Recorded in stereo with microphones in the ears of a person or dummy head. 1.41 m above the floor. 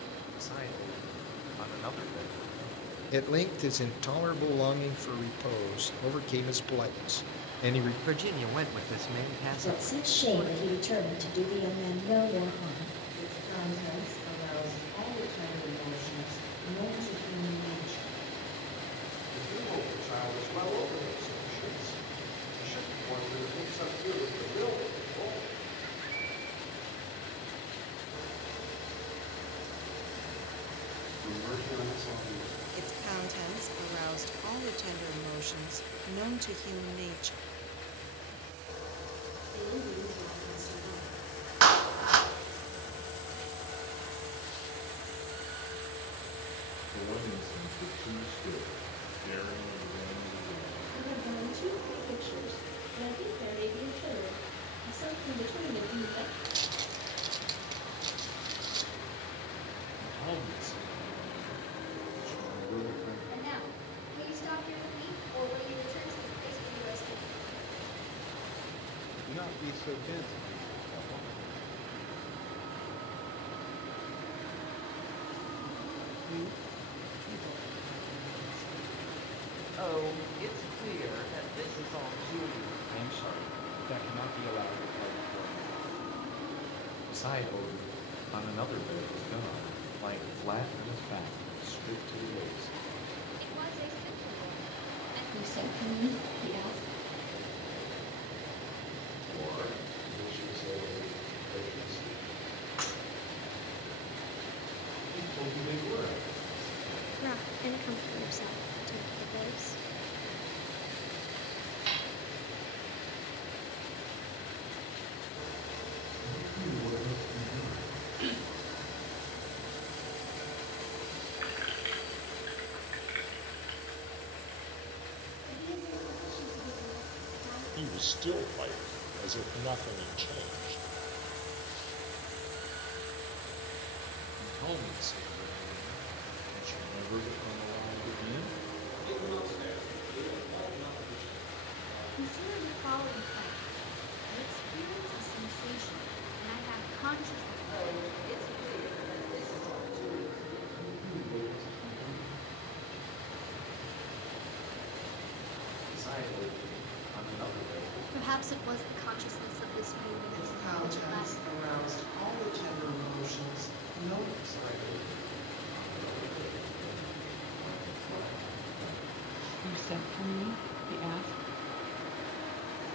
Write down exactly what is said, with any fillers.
Anxiety on another day. At length his intolerable longing for repose overcame his politeness, and he re- Virginia went with this man past. It's such shame that he determined to do the young man no more harm. Its contents arouse all the tender emotions known to human nature. If you hope the child is well over those emotions, you shouldn't wonder if he's up here with the real people. Its contents aroused all the tender emotions known to human nature. And these all concern me. For one instant, the two stood, staring over the end of the wall. I have drawn two pretty pictures, but I think there may be a third, something between them in the back. Albus. Strong vertebrae. And now, will you stop here with me, or will you return to the place where you rested? Do not be so dense, beautiful fellow. You? People. Oh, it's clear that this is all Julia. I am sorry, but that cannot be allowed right before me. Beside Odin, on another bed was Gunnar, lying flat on his back, stripped to the waist. It was a simple woman, and you sent for me, he asked. Or you wish to celebrate the pleasure of sleep. Who told you they were evidence? Rock and comfort yourself, gentle voice. Let me tell you what has to be done. But he is in a position to give directive, right? He was still fighting, as if nothing had changed. You tell me, said the young man, that you never become alive again? Take him upstairs, quickly, and lock him up again. Why? Consider the following facts. I experience a sensation, and I have consciousness. Oh, it's clear that this is all Julia's doing. Then do what has to be done. Beside Odin, on another bed was... Perhaps it was the consciousness of this moving its in contents aroused all the tender emotions known. Beside Odin, on another bed was Gunnar, lying flat on his back. You sent for me? He asked.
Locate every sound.
0.3 s a man speaking: 80° left, 1.1 m; by 3.0 s 30° right (ahead or behind), 1.2 m
3.1 s a man speaking: 70° left (ahead or behind), 0.6 m
8.1 s a man speaking: 80° right, 0.5 m
9.5 s a woman speaking: 55° left (ahead or behind), 4 m
13.2 s a woman speaking: 50° left (ahead or behind), 3 m
19.3 s a man speaking: 45° left (ahead or behind), 6 m
25.8 s a bird: 75° right (ahead or behind), 1.0 m
31.2 s a man speaking: 5° right (ahead or behind), 9 m
32.8 s a woman speaking: 55° right (ahead or behind), 0.5 m
39.5 s a woman speaking: 65° right (ahead or behind), 5.5 m
41.6 s a clap: 75° right (ahead or behind), 1.4 m
46.9 s a man speaking: 50° left (ahead or behind), 1.4 m
50.9 s a woman speaking: 40° right (ahead or behind), 2.0 m
56.5 s tearing paper: 25° right (ahead or behind), 0.9 m
60.0 s a man speaking: 65° left (ahead or behind), 1.3 m
63.3 s a woman speaking: 60° left (ahead or behind), 5 m
69.3 s a man speaking: 20° left (ahead or behind), 0.9 m
76.3 s a woman speaking: 50° right (ahead or behind), 1.4 m
79.8 s a woman speaking: centre (ahead or behind), 1.3 m
82.9 s a man speaking: 45° left (ahead or behind), 0.8 m
87.1 s a man speaking: 40° left (ahead or behind), 1.3 m
93.4 s a woman speaking: 55° right (ahead or behind), 1.1 m
95.3 s a woman speaking: 40° right (ahead or behind), 2.5 m
99.2 s a man speaking: 5° left (ahead or behind), 8 m
102.8 s breaking glass: 10° right (ahead or behind), 8.5 m
105.1 s a man speaking: 15° right (ahead or behind), 5.5 m
107.2 s a woman speaking: 50° left (ahead or behind), 0.5 m
111.9 s dishes clattering: 30° right (ahead or behind), 0.7 m
116.2 s a man speaking: 25° right (ahead or behind), 9.5 m
118.2 s throat clearing: 65° right (ahead or behind), 1.9 m
121.3 s keys jangling: 10° right (ahead or behind), 1.8 m
125.5 s a woman speaking: 55° left (ahead or behind), 2.5 m
127.8 s a man speaking: 30° right (ahead or behind), 1.0 m
134.4 s a man speaking: 55° right (ahead or behind), 1.0 m
139.0 s a man speaking: 60° right (ahead or behind), 8.5 m
142.2 s a woman speaking: 70° left (ahead or behind), 1.0 m
147.7 s a woman speaking: 20° left (ahead or behind), 5.5 m
150.7 s a man speaking: 35° right (ahead or behind), 8 m
155.9 s a man speaking: 10° right (ahead or behind), 9 m
158.1 s a woman speaking: 80° right, 0.9 m
160.3 s a woman speaking: 60° right (ahead or behind), 3 m
164.4 s a man speaking: 55° right (ahead or behind), 7.5 m
169.6 s a woman speaking: 10° right (ahead or behind), 1.4 m